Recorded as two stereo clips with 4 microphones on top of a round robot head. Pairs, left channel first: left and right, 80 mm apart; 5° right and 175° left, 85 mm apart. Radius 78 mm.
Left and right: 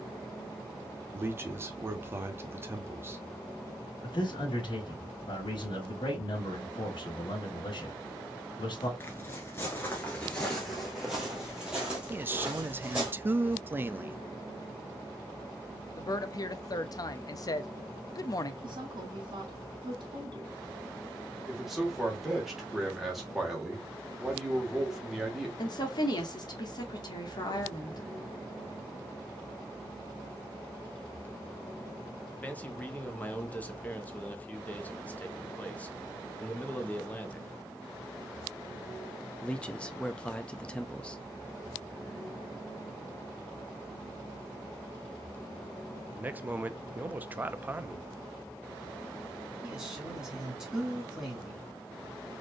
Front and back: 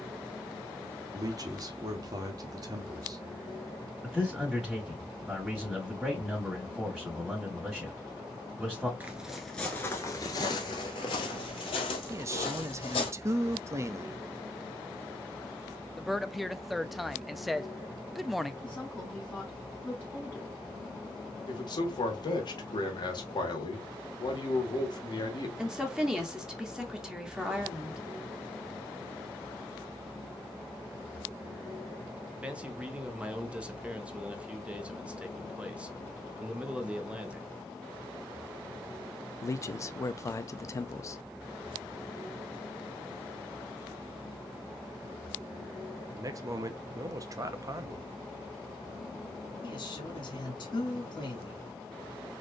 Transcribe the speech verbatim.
Leeches were applied to the temples. This undertaking, by reason of the great number and force of the London militia, was thought... He has shown his hand too plainly. The bird appeared a third time and said, "Good morning." His uncle, he thought, looked older. If it's so far-fetched, Graham asked quietly, why do you revolt from the idea? And so Phineas is to be secretary for Ireland. Fancy reading of my own disappearance within a few days of its taking place, in the middle of the Atlantic. Leeches were applied to the temples. The next moment, he almost tried upon me. He has shown his hand too plainly.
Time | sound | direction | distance
1.1 | a man speaking | 145° right | 1.3 m
4.0 | a man speaking | 90° left | 1.8 m
9.0 | footsteps | 120° left | 0.7 m
12.1 | a man speaking | 145° right | 0.5 m
16.0 | a man speaking | 90° left | 0.6 m
18.6 | a woman speaking | 80° right | 2.5 m
21.5 | a man speaking | 5° right | 1.7 m
25.6 | a woman speaking | 95° left | 1.6 m
32.4 | a man speaking | 125° left | 1.0 m
39.4 | a man speaking | 20° left | 0.6 m
46.1 | a man speaking | 150° right | 0.7 m
49.6 | a man speaking | 10° right | 2.5 m